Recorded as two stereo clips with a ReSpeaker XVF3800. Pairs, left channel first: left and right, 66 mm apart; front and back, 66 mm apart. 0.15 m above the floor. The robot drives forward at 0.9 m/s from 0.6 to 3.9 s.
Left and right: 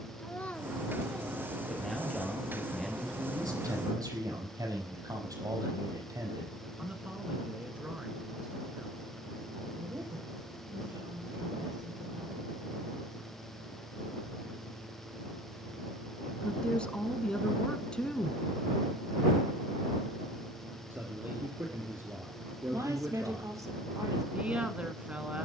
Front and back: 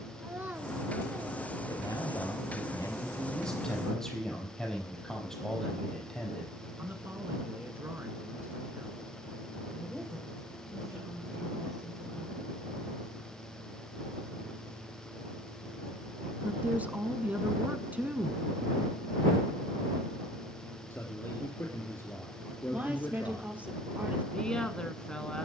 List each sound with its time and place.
0.2 s a child speaking: 135° left, 0.9 m; by 1.4 s 160° left, 1.4 m
1.7 s a man speaking: straight ahead, 4 m; by 4.3 s 5° left, 2.5 m
3.4 s a man speaking: 75° right, 6 m; by 6.5 s 80° right, 6 m
6.8 s a man speaking: 150° right, 1.6 m
9.7 s a woman speaking: 85° right, 6 m
16.4 s a woman speaking: 150° left, 1.4 m
20.9 s a man speaking: 45° right, 2.5 m
22.7 s a woman speaking: 115° right, 3.5 m
24.3 s a woman speaking: 55° right, 1.5 m